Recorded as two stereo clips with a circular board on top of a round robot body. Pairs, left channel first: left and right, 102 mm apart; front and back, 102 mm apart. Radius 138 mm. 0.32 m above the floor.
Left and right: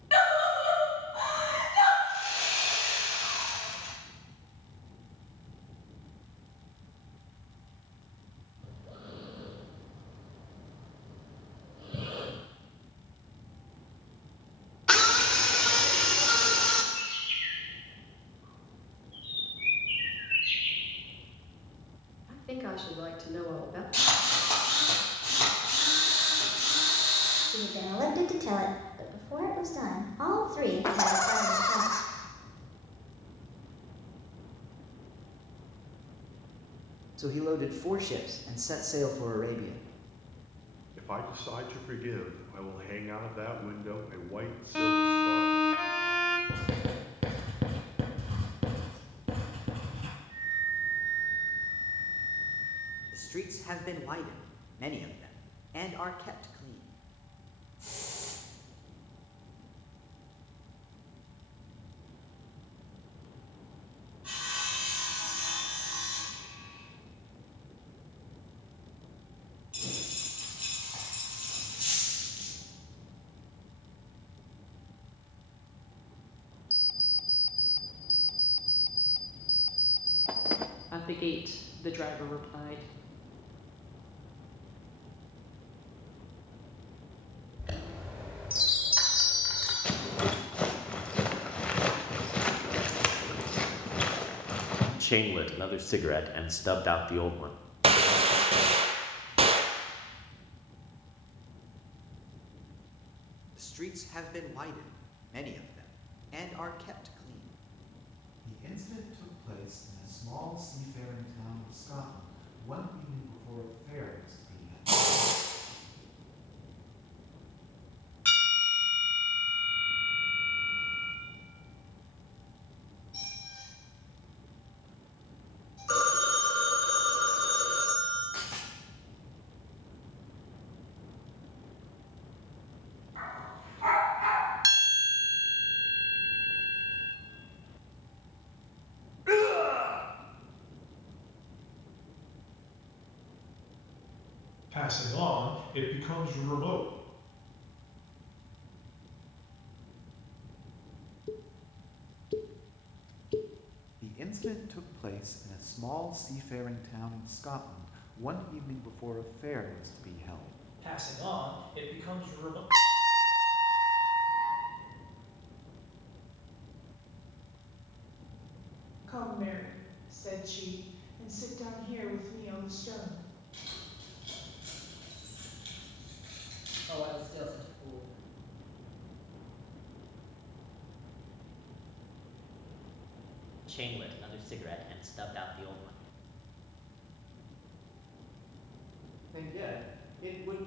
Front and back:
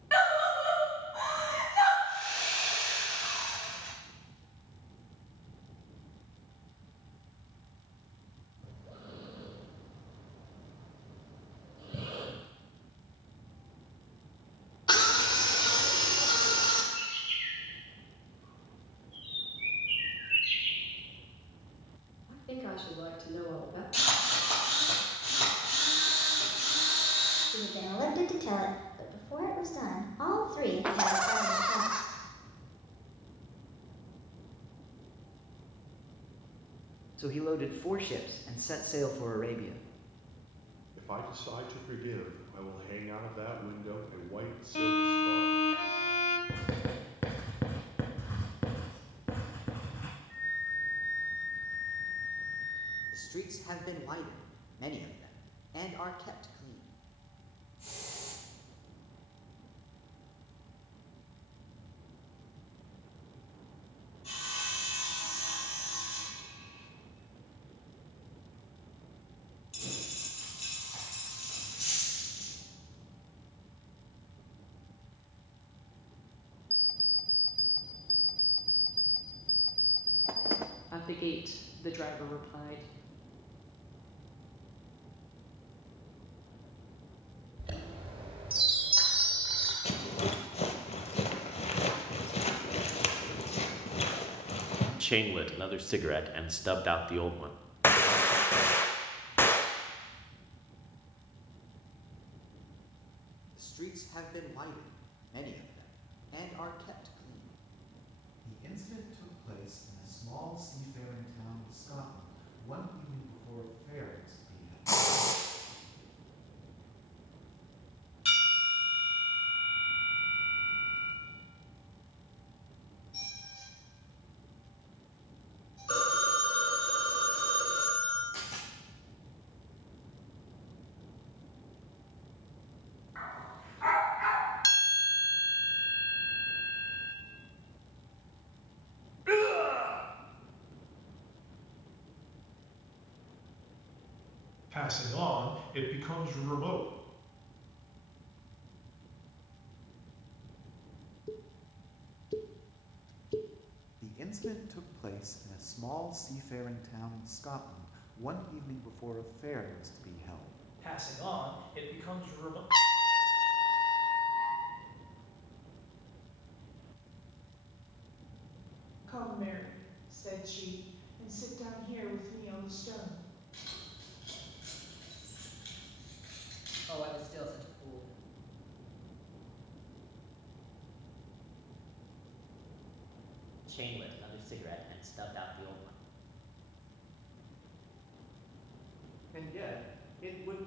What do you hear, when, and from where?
0.1 s a scream: 70° left, 3.5 m; by 1.9 s 55° left, 4 m
2.0 s sawing: 80° left, 3 m
8.6 s breathing: 130° right, 1.8 m
14.9 s a scream: 10° left, 1.6 m
16.9 s a bird: 15° right, 4.5 m
22.3 s a woman speaking: straight ahead, 2.5 m
23.9 s a drill: 15° left, 5 m
27.5 s a woman speaking: 40° right, 1.8 m
30.8 s laughter: 110° left, 0.9 m
37.2 s a man speaking: 65° right, 1.3 m
41.0 s a man speaking: 160° right, 1.5 m
44.8 s a violin: 5° right, 0.5 m
46.5 s writing: 70° right, 1.1 m
50.3 s a flute: 80° right, 1.5 m
53.1 s a man speaking: 25° left, 1.1 m
57.8 s a hiss: 20° left, 4.5 m
64.2 s sawing: 15° right, 5 m
69.7 s a dropped coin: 10° right, 5 m
76.7 s an alarm clock: 145° right, 0.6 m
80.9 s a woman speaking: 40° left, 1.0 m
87.6 s a chime: 165° right, 2.5 m
89.8 s a rattle: 10° left, 0.7 m
95.0 s a man speaking: 105° left, 0.9 m
97.8 s a gunshot: 70° right, 0.6 m
103.6 s a man speaking: straight ahead, 1.2 m
108.4 s a man speaking: 15° right, 4.5 m
114.9 s a hiss: 60° right, 0.8 m
118.2 s a bell: 20° left, 4 m
123.1 s a squeak: 45° left, 3.5 m
125.9 s a phone ringing: 35° left, 1.9 m
128.3 s a dropped coin: 10° right, 3.5 m
133.2 s a dog barking: 75° right, 3 m
134.6 s a bell: 45° right, 0.7 m
139.3 s a scream: 120° right, 1.7 m
144.7 s a man speaking: 95° left, 2.5 m
151.3 s a pop: 50° left, 0.6 m
154.0 s a man speaking: 35° left, 1.0 m
160.8 s a man speaking: 70° right, 2.5 m
162.7 s a trumpet: 40° right, 0.6 m
169.1 s a woman speaking: 35° left, 2.5 m
173.5 s keys jangling: 55° right, 4.5 m
176.9 s a man speaking: 85° right, 2.5 m
183.7 s a man speaking: 170° right, 1.7 m
189.3 s a man speaking: 65° right, 2 m